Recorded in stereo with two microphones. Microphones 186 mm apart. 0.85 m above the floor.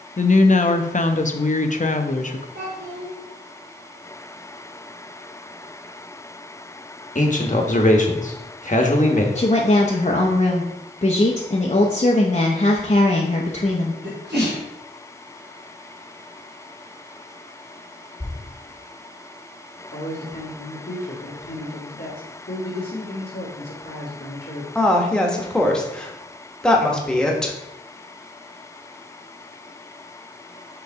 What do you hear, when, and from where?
0.2 s a woman speaking: 40° left (ahead or behind), 0.6 m
2.5 s a child speaking: 80° right, 2.0 m
7.2 s a man speaking: 45° left (ahead or behind), 1.1 m
9.3 s a woman speaking: 40° left (ahead or behind), 0.7 m
14.0 s a sneeze: 85° right, 2.5 m
18.2 s a thud: 20° right (ahead or behind), 1.2 m
19.9 s a man speaking: 60° left (ahead or behind), 1.9 m
24.8 s a woman speaking: 5° left (ahead or behind), 1.1 m